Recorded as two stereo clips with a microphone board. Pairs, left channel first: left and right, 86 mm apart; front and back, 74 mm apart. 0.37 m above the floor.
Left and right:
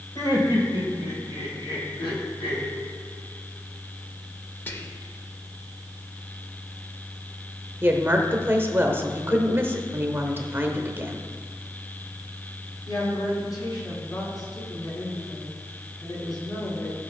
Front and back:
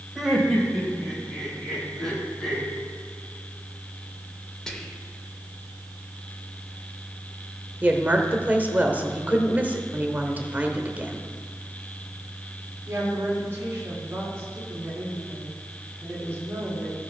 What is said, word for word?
He had marked the place well so he couldn't miss it when he wanted to find it again. He had a reputation of not sticking at anything, and it was known that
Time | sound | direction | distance
0.1 | laughter | 100° left | 1.7 m
4.7 | whispering | 70° left | 0.8 m
7.8 | a woman speaking | 130° right | 0.9 m
12.9 | a woman speaking | 125° left | 3 m